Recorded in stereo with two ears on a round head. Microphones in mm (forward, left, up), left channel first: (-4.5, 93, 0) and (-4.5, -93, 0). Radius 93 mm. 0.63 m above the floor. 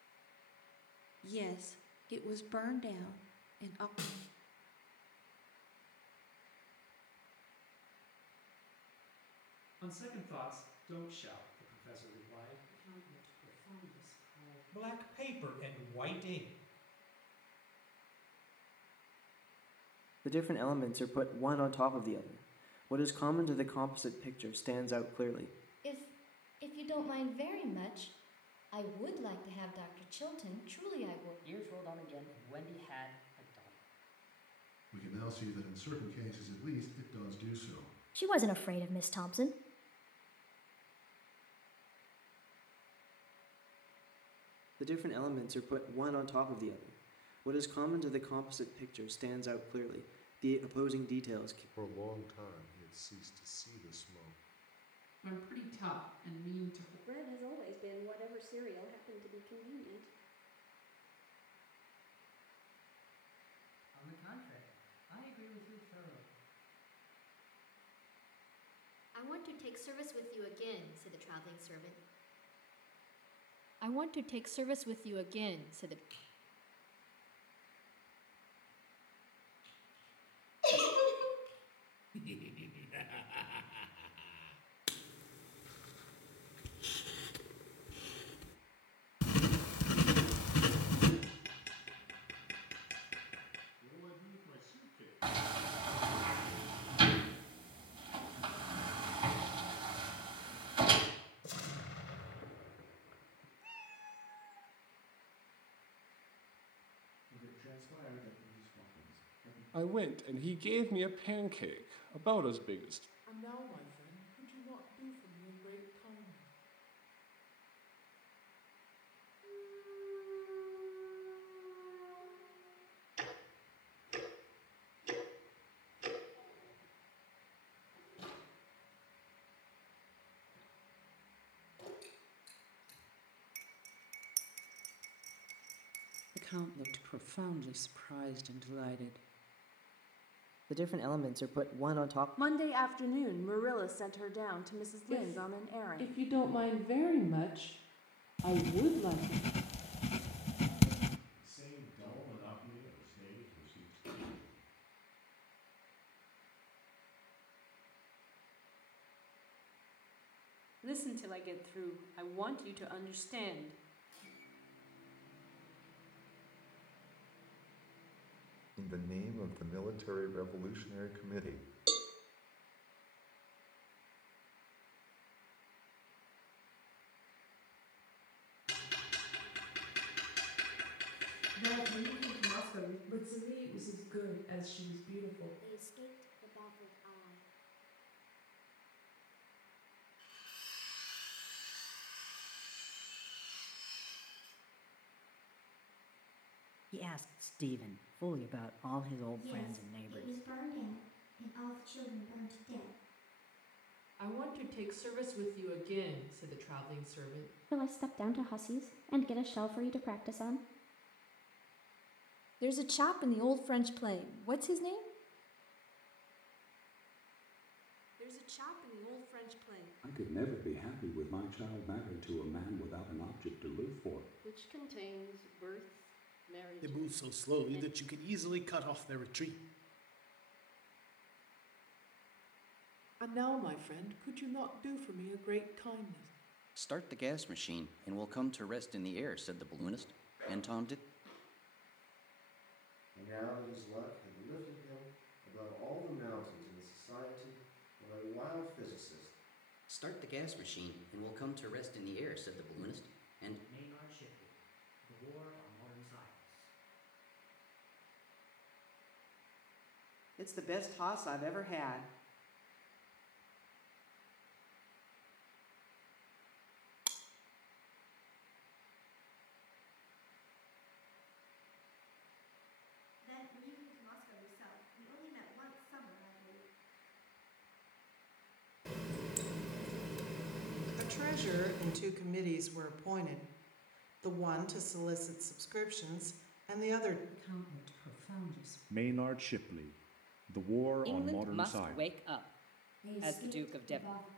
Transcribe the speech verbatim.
Yes, it was burned down in October. On second thoughts, don't shout, the professor replied. Black paper and white ink. The different elements are put one on top of the other. What is common to the composite picture stands out clearly. If, if you don't mind very much, I would like to have Doctor Chilton. Truly I would. Ears rolled on again, and Wendy had a daughter. We can now see that in certain cases at least, it does do so. She wasn't afraid of Miss Thompson. The different elements are put one on top of the other. What is common to the composite picture stands out clearly. The opposing details. For a long time, he had ceased to see the smoke. I'm pretty tough and mean to her. Bread has always been whatever cereal happened to be convenient. On the contrary, I agree with you thoroughly. I want to take service with you again, said the traveling servant. I want to take service with you again, said the... I went, and he gave me a pancake, about as big as... And now, my friend, could you not do for me a great kindness? The Count looked profoundly surprised and delighted. The different elements are put one on top. Monday afternoon, Marilla sent her down to Missus Lynde's on an errand. If you don't mind very much, I would like it. The same dull monotony of the stage received. Listen till I get through. I want you to understand. In the name of the Military Revolutionary Committee. That movie from Moscow, but to me it was as good as she was beautiful. They escaped the baffled eye. He asked Stephen fully about all his old yes, friends and neighbors. It was burned down, and all the children burned to death. I want to take service with you again, said the traveling servant. Shall I step down to Hussy's and get a shell for you to practice on? There's a chap in the old French play. What's his name? There's a chap in the old French play. I could never be happy with my child married to a man without an object to live for. Which contains birth, marriage. They move so slowly that you could easily cut off their retreat. And now, my friend, could you not do for me a great kindness? Start the gas machine, and we'll come to rest in the air, said the balloonist. And Tom did. And now his luck had lifted him above all the mountains in the society of a wild physicist. Start the gas machine, and we'll come to rest in the air, said the balloonist. And Maynard Shipley, The War on Modern Science. It's the best hoss I've ever had. Then, when you came to Moscow yourself, we only met once summer, I believe. A treasurer and two committees were appointed, the one to solicit subscriptions, and the other accountant profoundus. Maynard Shipley, The War England on Modern Science. England must wake up, as the Duke of Devon.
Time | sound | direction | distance
1.2 | a woman speaking | 50° left (ahead or behind) | 1.0 m
4.0 | a snare drum | 70° left (ahead or behind) | 1.4 m
9.8 | a man speaking | 70° left (ahead or behind) | 9 m
12.7 | a woman speaking | 35° left (ahead or behind) | 7.5 m
14.7 | a man speaking | 35° left (ahead or behind) | 3.5 m
20.2 | a man speaking | 10° left (ahead or behind) | 0.9 m
25.8 | a woman speaking | 35° left (ahead or behind) | 2.5 m
31.4 | a man speaking | centre (ahead or behind) | 3 m
34.9 | a man speaking | 60° left (ahead or behind) | 5 m
38.1 | a woman speaking | 10° left (ahead or behind) | 0.9 m
44.8 | a man speaking | 50° right (ahead or behind) | 0.9 m
51.8 | a man speaking | 20° left (ahead or behind) | 1.6 m
55.2 | a woman speaking | 50° left (ahead or behind) | 5 m
57.1 | a woman speaking | 40° right (ahead or behind) | 1.5 m
63.9 | a man speaking | 60° left (ahead or behind) | 5 m
69.1 | a woman speaking | 65° left (ahead or behind) | 2 m
73.8 | a woman speaking | 30° right (ahead or behind) | 0.7 m
76.1 | typing on a keyboard | 55° left (ahead or behind) | 7 m
80.6 | a giggle | 50° left (ahead or behind) | 2 m
82.1 | laughter | 40° left (ahead or behind) | 1.7 m
84.9 | writing | 55° left (ahead or behind) | 1.0 m
89.2 | writing | 85° left | 1.1 m
91.2 | ticking | 10° left (ahead or behind) | 3.5 m
93.8 | a man speaking | 30° left (ahead or behind) | 6.5 m
95.2 | a sliding door | 25° right (ahead or behind) | 1.9 m
101.4 | an explosion | 55° left (ahead or behind) | 1.6 m
103.6 | a cat meowing | 5° right (ahead or behind) | 1.8 m
107.3 | a man speaking | 55° left (ahead or behind) | 9.5 m
109.7 | a man speaking | 25° right (ahead or behind) | 0.7 m
113.3 | a woman speaking | 25° left (ahead or behind) | 2.5 m
119.4 | a clunk | 5° right (ahead or behind) | 1.3 m
123.2 | ticking | 40° right (ahead or behind) | 2 m
126.3 | a drawer | 30° left (ahead or behind) | 7 m
132.0 | chewing | 75° left (ahead or behind) | 8 m
133.6 | cutlery clinking | 35° right (ahead or behind) | 1.0 m
136.3 | a woman speaking | 45° right (ahead or behind) | 0.7 m
140.7 | a man speaking | 20° right (ahead or behind) | 0.5 m
142.4 | a woman speaking | 15° left (ahead or behind) | 1.2 m
145.1 | a woman speaking | 30° left (ahead or behind) | 1.3 m
148.4 | writing | 30° left (ahead or behind) | 0.5 m
151.3 | a man speaking | 45° left (ahead or behind) | 5 m
154.0 | a thud | 45° left (ahead or behind) | 7 m
160.8 | a woman speaking | 10° right (ahead or behind) | 1.6 m
164.1 | a microwave | 60° left (ahead or behind) | 8 m
168.8 | a man speaking | 10° right (ahead or behind) | 1.9 m
171.9 | a cowbell | 25° right (ahead or behind) | 0.9 m
178.7 | ticking | 50° left (ahead or behind) | 7.5 m
181.6 | a woman speaking | 70° left (ahead or behind) | 9 m
183.1 | a woman speaking | 55° left (ahead or behind) | 3 m
185.6 | a woman speaking | 60° left (ahead or behind) | 2 m
190.2 | cutlery clinking | 25° left (ahead or behind) | 5.5 m
196.9 | a man speaking | 5° left (ahead or behind) | 0.5 m
199.3 | a woman speaking | 30° left (ahead or behind) | 9.5 m
204.2 | a woman speaking | 40° right (ahead or behind) | 2 m
207.7 | a woman speaking | 5° left (ahead or behind) | 0.9 m
212.6 | a woman speaking | 20° left (ahead or behind) | 0.9 m
218.2 | a woman speaking | 55° right (ahead or behind) | 1.5 m
220.0 | a man speaking | 15° left (ahead or behind) | 1.6 m
224.4 | a woman speaking | 5° left (ahead or behind) | 1.6 m
226.8 | a man speaking | 50° right (ahead or behind) | 1.1 m
233.2 | a woman speaking | 35° right (ahead or behind) | 1.5 m
236.8 | a man speaking | centre (ahead or behind) | 0.7 m
240.0 | a zipper | 65° left (ahead or behind) | 6 m
243.2 | a man speaking | 45° left (ahead or behind) | 8 m
249.9 | a man speaking | 60° left (ahead or behind) | 2 m
253.7 | a man speaking | 65° left (ahead or behind) | 9 m
260.4 | a man speaking | 10° left (ahead or behind) | 1.6 m
267.1 | chewing | 5° right (ahead or behind) | 1.1 m
273.2 | a woman speaking | 55° left (ahead or behind) | 6 m
278.9 | a running tap | centre (ahead or behind) | 1.4 m
281.0 | a woman speaking | 45° right (ahead or behind) | 1.8 m
287.3 | a woman speaking | 55° left (ahead or behind) | 3.5 m
288.9 | a man speaking | 35° right (ahead or behind) | 0.6 m
291.1 | a man speaking | 25° right (ahead or behind) | 0.7 m
293.0 | a woman speaking | 45° left (ahead or behind) | 5.5 m